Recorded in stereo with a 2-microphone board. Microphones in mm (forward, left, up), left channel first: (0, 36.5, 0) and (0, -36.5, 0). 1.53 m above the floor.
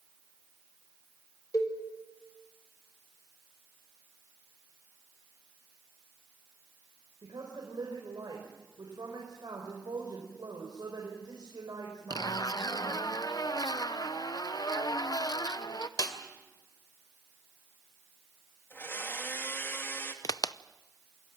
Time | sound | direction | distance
1.5 | a cowbell | 50° left (ahead or behind) | 5.5 m
7.2 | a woman speaking | 75° right (ahead or behind) | 5 m
12.1 | a zipper | 65° left (ahead or behind) | 1.0 m
16.0 | a snare drum | 60° left (ahead or behind) | 2.5 m
18.7 | a blender | 30° left (ahead or behind) | 2.5 m
20.2 | a crack | 55° left (ahead or behind) | 0.5 m